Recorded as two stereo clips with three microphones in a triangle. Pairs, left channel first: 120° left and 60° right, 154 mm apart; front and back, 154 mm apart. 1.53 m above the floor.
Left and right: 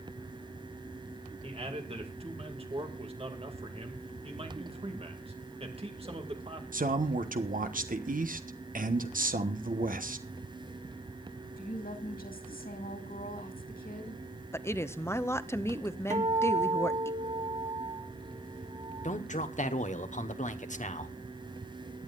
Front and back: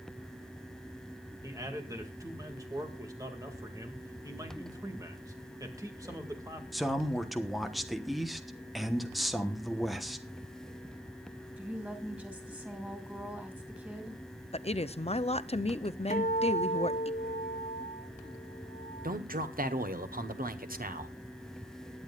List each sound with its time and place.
1.4 s a man speaking: 110° right, 2 m
6.7 s a man speaking: 90° right, 1.1 m
11.6 s a woman speaking: 100° left, 2.5 m
14.5 s a woman speaking: 50° left, 0.6 m
16.1 s a guitar: 20° right, 1.8 m
19.0 s a man speaking: 160° left, 1.1 m